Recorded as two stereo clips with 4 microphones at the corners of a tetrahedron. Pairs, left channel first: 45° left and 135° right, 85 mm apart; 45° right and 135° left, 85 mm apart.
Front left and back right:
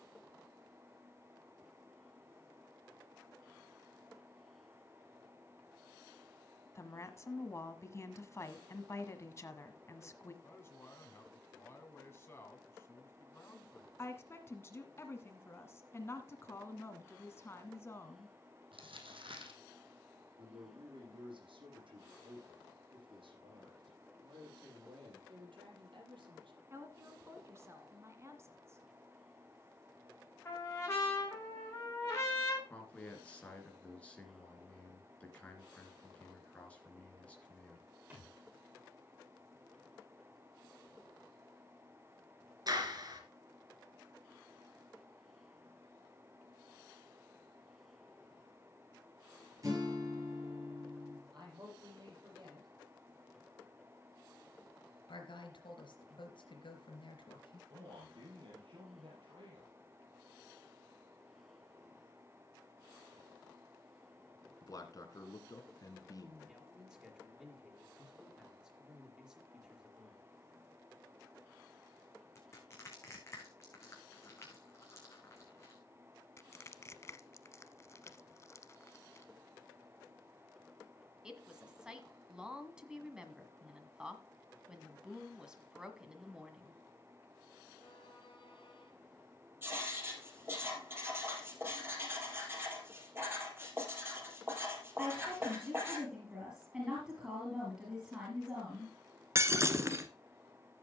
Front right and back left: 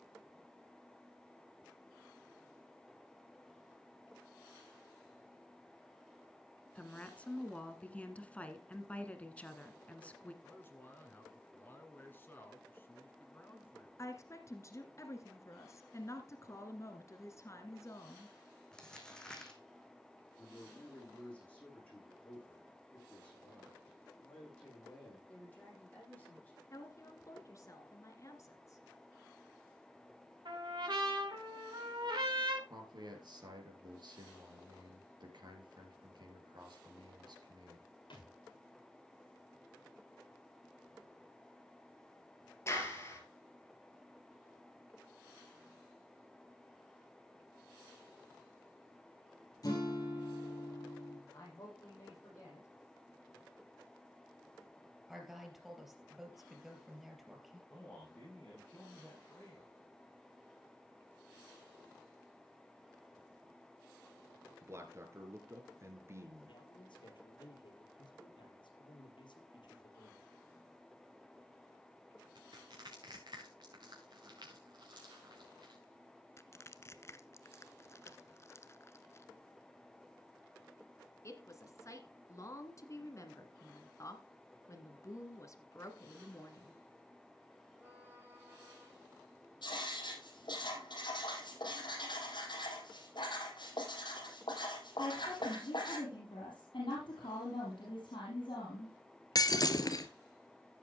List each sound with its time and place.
6.8 s a woman speaking: 15° left, 1.4 m
10.4 s a man speaking: 5° left, 1.6 m
14.0 s a woman speaking: 5° right, 1.5 m
18.7 s crumpling: 125° right, 2 m
20.4 s a man speaking: 120° right, 8 m
25.3 s a woman speaking: 115° right, 6.5 m
26.7 s a woman speaking: 85° right, 1.6 m
30.4 s a trumpet: 105° left, 3.5 m
32.7 s a man speaking: 120° left, 3.5 m
38.1 s a thud: 70° right, 6 m
42.7 s a clap: 100° right, 3 m
49.6 s a guitar: 85° right, 4.5 m
51.3 s a man speaking: 95° right, 7.5 m
55.1 s a woman speaking: 50° left, 3.5 m
57.7 s a man speaking: 120° right, 4.5 m
64.6 s a man speaking: 85° left, 2.5 m
66.5 s a man speaking: 55° right, 3.5 m
72.3 s crushing: 105° left, 3.5 m
76.4 s crushing: straight ahead, 0.6 m
81.2 s a woman speaking: 60° right, 1.5 m
87.8 s a violin: 70° left, 2.5 m
89.6 s writing: 70° right, 3.5 m
95.0 s a woman speaking: 55° right, 5 m
99.3 s breaking glass: 80° right, 1.2 m